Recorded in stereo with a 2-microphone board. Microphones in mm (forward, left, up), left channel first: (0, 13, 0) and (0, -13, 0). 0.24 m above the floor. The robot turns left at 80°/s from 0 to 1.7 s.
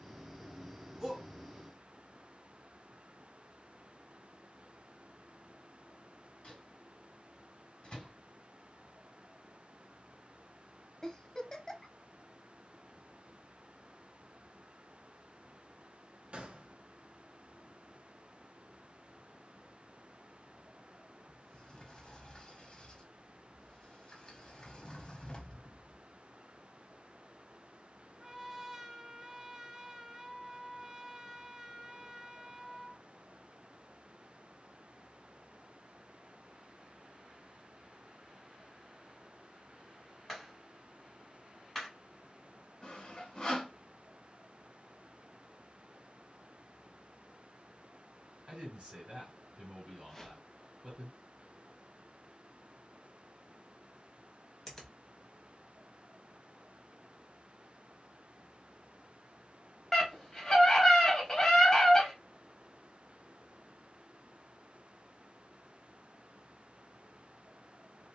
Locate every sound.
1.0 s a shout: 15° right (ahead or behind), 1.2 m; by 1.3 s 25° right (ahead or behind), 1.2 m
6.4 s a microwave: 40° left (ahead or behind), 1.8 m
11.0 s a giggle: 25° left (ahead or behind), 0.6 m
16.3 s a gunshot: 50° right (ahead or behind), 0.6 m
21.3 s a sliding door: 35° left (ahead or behind), 0.8 m
28.2 s a trumpet: 10° right (ahead or behind), 0.5 m
40.3 s a clap: 5° left (ahead or behind), 1.6 m
42.8 s sawing: 30° left (ahead or behind), 1.4 m
48.5 s a man speaking: 40° right (ahead or behind), 1.7 m
50.1 s a whoosh: 10° left (ahead or behind), 0.7 m
54.7 s a finger snap: 10° left (ahead or behind), 1.0 m
59.9 s a scream: 25° left (ahead or behind), 1.4 m